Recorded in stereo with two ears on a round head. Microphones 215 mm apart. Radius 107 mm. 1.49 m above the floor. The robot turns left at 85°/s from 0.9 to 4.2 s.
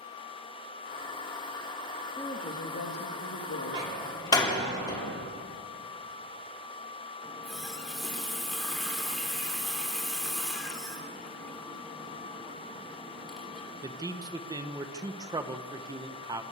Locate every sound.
2.2 s a woman speaking: 175° left, 1.8 m; by 4.7 s 5° left, 1.8 m
3.7 s a door slam: 20° right (ahead or behind), 3 m; by 5.1 s 20° left (ahead or behind), 3 m
7.2 s a running tap: centre (ahead or behind), 2.5 m
13.8 s a man speaking: 15° right (ahead or behind), 1.1 m